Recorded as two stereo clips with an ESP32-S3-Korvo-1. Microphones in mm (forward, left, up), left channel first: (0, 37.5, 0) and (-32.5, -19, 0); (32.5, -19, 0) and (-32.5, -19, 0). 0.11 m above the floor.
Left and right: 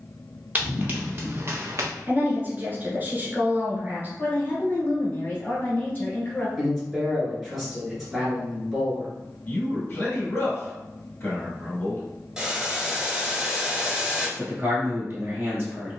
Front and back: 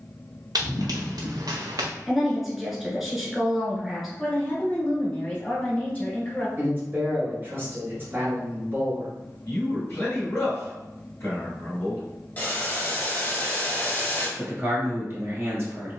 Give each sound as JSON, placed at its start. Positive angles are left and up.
{"t": 0.6, "sound": "running footsteps", "azimuth_deg": 175, "distance_m": 1.3}
{"t": 2.1, "sound": "a woman speaking", "azimuth_deg": -95, "distance_m": 1.2}
{"t": 4.2, "sound": "a woman speaking", "azimuth_deg": 35, "distance_m": 1.5}
{"t": 6.6, "sound": "a man speaking", "azimuth_deg": 155, "distance_m": 1.6}
{"t": 9.5, "sound": "a man speaking", "azimuth_deg": 25, "distance_m": 1.5}
{"t": 12.4, "sound": "boiling", "azimuth_deg": -50, "distance_m": 1.0}
{"t": 14.4, "sound": "a man speaking", "azimuth_deg": -155, "distance_m": 1.9}